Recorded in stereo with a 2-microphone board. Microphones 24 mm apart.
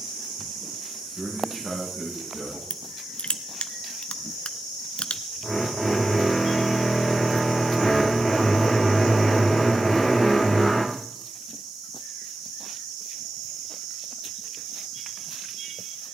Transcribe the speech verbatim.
During the childhood of the devil.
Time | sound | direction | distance
1.2 | a man speaking | 30° right (ahead or behind) | 8.5 m
2.7 | crushing | 50° left (ahead or behind) | 0.6 m
5.4 | a drill | 20° right (ahead or behind) | 5 m